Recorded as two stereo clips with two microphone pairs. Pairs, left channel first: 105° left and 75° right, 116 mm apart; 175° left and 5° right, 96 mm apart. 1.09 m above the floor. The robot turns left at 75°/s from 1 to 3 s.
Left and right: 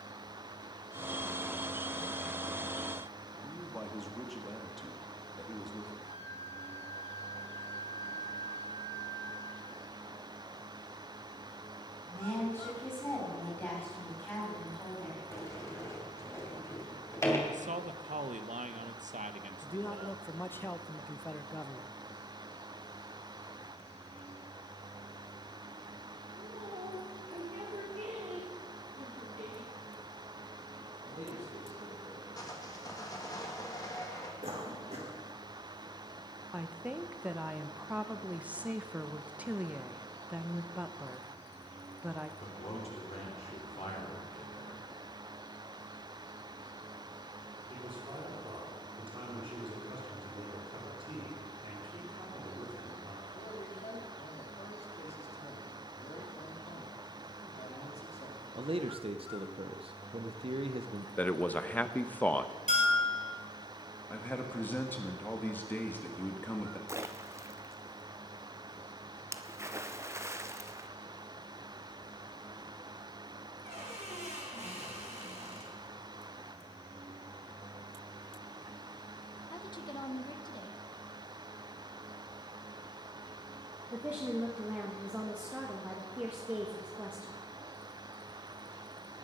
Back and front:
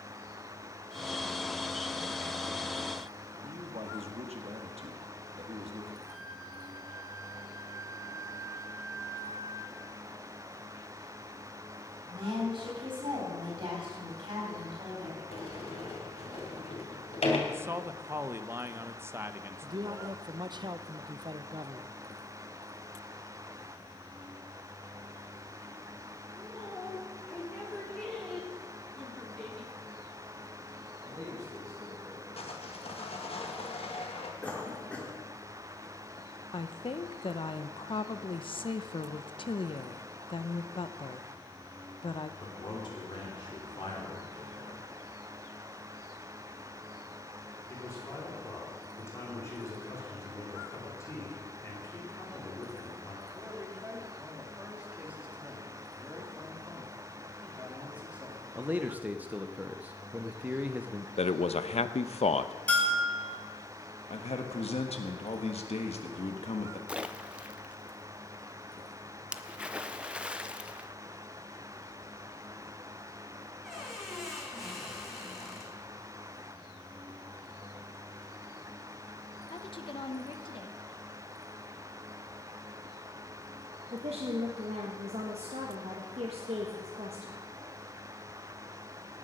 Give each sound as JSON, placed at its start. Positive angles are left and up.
{"t": 3.4, "sound": "a man speaking", "azimuth_deg": 15, "distance_m": 1.5}
{"t": 6.0, "sound": "a flute", "azimuth_deg": 90, "distance_m": 4.0}
{"t": 12.1, "sound": "a woman speaking", "azimuth_deg": 30, "distance_m": 3.5}
{"t": 15.3, "sound": "a sliding door", "azimuth_deg": 170, "distance_m": 2.5}
{"t": 17.5, "sound": "a man speaking", "azimuth_deg": -70, "distance_m": 0.6}
{"t": 19.6, "sound": "a man speaking", "azimuth_deg": 35, "distance_m": 0.6}
{"t": 26.3, "sound": "a woman speaking", "azimuth_deg": -100, "distance_m": 3.5}
{"t": 31.0, "sound": "a man speaking", "azimuth_deg": -65, "distance_m": 7.0}
{"t": 32.4, "sound": "sawing", "azimuth_deg": 160, "distance_m": 1.6}
{"t": 34.4, "sound": "a cough", "azimuth_deg": -105, "distance_m": 3.0}
{"t": 36.5, "sound": "a woman speaking", "azimuth_deg": -155, "distance_m": 0.7}
{"t": 42.4, "sound": "a man speaking", "azimuth_deg": 135, "distance_m": 4.0}
{"t": 47.7, "sound": "a man speaking", "azimuth_deg": -120, "distance_m": 4.5}
{"t": 53.3, "sound": "a man speaking", "azimuth_deg": 70, "distance_m": 2.5}
{"t": 58.5, "sound": "a man speaking", "azimuth_deg": -75, "distance_m": 0.6}
{"t": 61.2, "sound": "a man speaking", "azimuth_deg": 175, "distance_m": 0.7}
{"t": 62.7, "sound": "a bell", "azimuth_deg": 100, "distance_m": 3.0}
{"t": 64.1, "sound": "a man speaking", "azimuth_deg": 175, "distance_m": 1.4}
{"t": 66.9, "sound": "a splash", "azimuth_deg": -70, "distance_m": 0.6}
{"t": 73.6, "sound": "a squeak", "azimuth_deg": -95, "distance_m": 3.0}
{"t": 79.5, "sound": "a woman speaking", "azimuth_deg": 150, "distance_m": 1.1}
{"t": 83.9, "sound": "a woman speaking", "azimuth_deg": 0, "distance_m": 1.5}